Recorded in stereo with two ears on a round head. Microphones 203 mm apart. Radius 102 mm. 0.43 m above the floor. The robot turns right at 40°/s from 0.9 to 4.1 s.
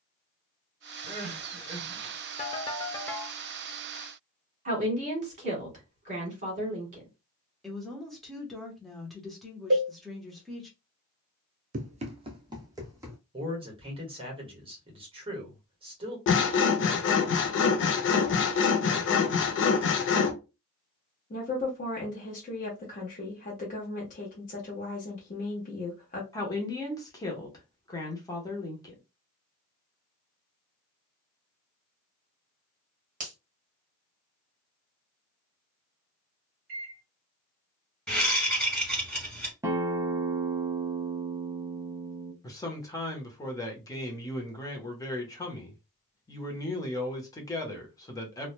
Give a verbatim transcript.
How Indians Killed Grandfather Lincoln. It was almost too dark now to distinguish the stranger's features. Hordes of painted savages, it is true, still... Never before in the history of the country had the government taken such a wise and humane view of How Indians Killed Grandfather Lincoln. For some time before that game, you and Grant were very chummy. You were nearly always together, so that every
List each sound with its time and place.
1.0 s crying: 110° right, 1.4 m; by 2.1 s 65° right, 1.4 m
2.4 s a ringtone: 140° left, 0.5 m; by 3.4 s straight behind, 0.5 m
4.7 s a woman speaking: 35° right (ahead or behind), 1.7 m
7.6 s a woman speaking: centre (ahead or behind), 0.9 m
9.7 s a cowbell: 50° right (ahead or behind), 1.1 m
11.7 s running footsteps: 35° right (ahead or behind), 0.6 m; by 13.2 s 10° right (ahead or behind), 1.3 m
13.3 s a man speaking: 25° right (ahead or behind), 1.3 m
16.3 s sawing: 55° left (ahead or behind), 0.6 m
21.3 s a woman speaking: 35° left (ahead or behind), 0.9 m
26.3 s a woman speaking: 15° left (ahead or behind), 0.8 m
33.2 s a finger snap: 35° right (ahead or behind), 1.6 m
36.7 s a microwave: 45° right (ahead or behind), 1.2 m
38.1 s a whoosh: 5° left (ahead or behind), 1.9 m
39.6 s a guitar: 15° right (ahead or behind), 0.6 m
42.4 s a man speaking: 15° left (ahead or behind), 0.9 m